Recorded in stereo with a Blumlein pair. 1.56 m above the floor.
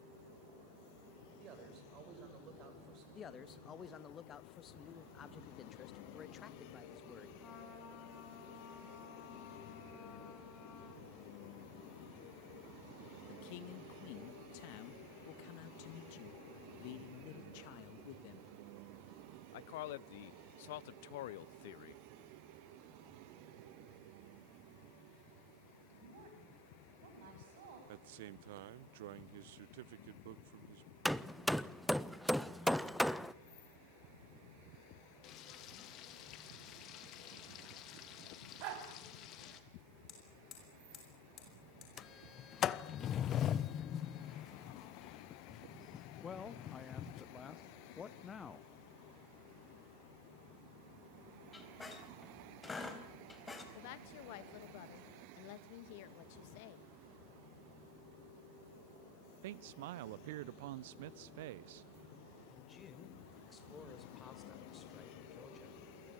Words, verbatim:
The others, always on the lookout for the others, always on the lookout for some new object of interest, were attracted by this word. The king and queen of the town will come out to meet you, leading little child with them. I call it the saltatorial theory. At the same time, drawing his certificate book from his... Well, I asked at last, what now? Go back to your wife, little brother, and let me hear what you say. A faint smile appeared upon Smith's face. In June, explorers passed out the Strait of Georgia.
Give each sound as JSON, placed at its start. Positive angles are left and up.
{"t": 1.4, "sound": "a man speaking", "azimuth_deg": -35, "distance_m": 7.0}
{"t": 3.1, "sound": "a man speaking", "azimuth_deg": 25, "distance_m": 1.9}
{"t": 7.4, "sound": "a trumpet", "azimuth_deg": 25, "distance_m": 9.5}
{"t": 13.3, "sound": "a man speaking", "azimuth_deg": 45, "distance_m": 2.0}
{"t": 19.5, "sound": "a man speaking", "azimuth_deg": 55, "distance_m": 0.6}
{"t": 25.9, "sound": "a woman speaking", "azimuth_deg": -50, "distance_m": 9.5}
{"t": 27.9, "sound": "a man speaking", "azimuth_deg": -55, "distance_m": 0.8}
{"t": 31.1, "sound": "hammering", "azimuth_deg": 0, "distance_m": 0.6}
{"t": 35.2, "sound": "frying", "azimuth_deg": 35, "distance_m": 2.5}
{"t": 38.6, "sound": "a dog barking", "azimuth_deg": -45, "distance_m": 4.0}
{"t": 40.1, "sound": "hammering", "azimuth_deg": 30, "distance_m": 7.5}
{"t": 42.0, "sound": "a sliding door", "azimuth_deg": 25, "distance_m": 1.0}
{"t": 46.2, "sound": "a man speaking", "azimuth_deg": 20, "distance_m": 1.3}
{"t": 51.5, "sound": "a squeak", "azimuth_deg": 10, "distance_m": 4.0}
{"t": 53.8, "sound": "a woman speaking", "azimuth_deg": 50, "distance_m": 2.0}
{"t": 59.4, "sound": "a man speaking", "azimuth_deg": -50, "distance_m": 0.5}
{"t": 62.5, "sound": "a man speaking", "azimuth_deg": 15, "distance_m": 5.0}